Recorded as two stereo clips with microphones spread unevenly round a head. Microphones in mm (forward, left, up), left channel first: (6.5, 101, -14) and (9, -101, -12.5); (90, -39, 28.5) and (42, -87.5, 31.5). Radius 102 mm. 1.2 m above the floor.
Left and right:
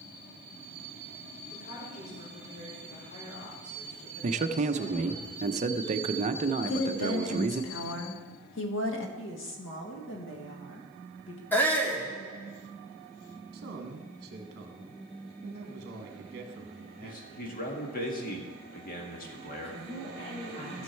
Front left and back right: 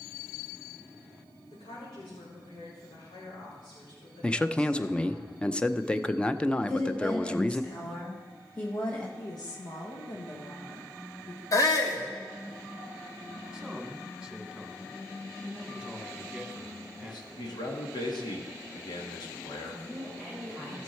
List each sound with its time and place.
1.5 s a woman speaking: 50° left, 4.5 m
4.2 s a man speaking: 30° right, 0.7 m
6.6 s a woman speaking: 120° left, 1.5 m
9.2 s a woman speaking: 65° left, 1.7 m
11.5 s a shout: 10° left, 3 m
13.5 s a man speaking: 50° right, 1.8 m
17.0 s a man speaking: 40° left, 2 m
19.6 s a man speaking: 135° left, 6 m